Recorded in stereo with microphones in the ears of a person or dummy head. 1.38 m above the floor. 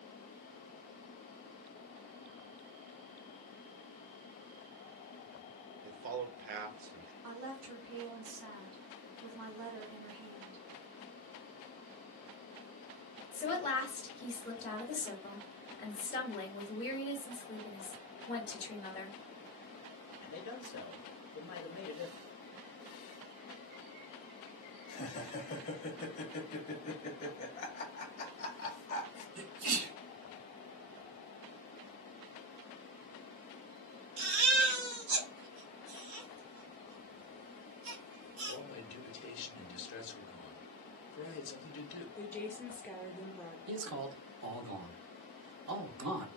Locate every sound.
5.8 s a man speaking: 40° right (ahead or behind), 0.6 m
7.2 s a woman speaking: 80° right, 1.2 m
13.3 s a woman speaking: 25° left (ahead or behind), 1.7 m
20.2 s a man speaking: 85° left, 1.0 m
24.9 s laughter: 40° left (ahead or behind), 1.3 m
29.4 s a sneeze: 80° right, 2 m
34.2 s a baby crying: 65° right (ahead or behind), 2 m
38.5 s a man speaking: 60° left (ahead or behind), 1.1 m
42.2 s a woman speaking: 10° left (ahead or behind), 0.9 m
43.7 s a man speaking: 70° right (ahead or behind), 1.1 m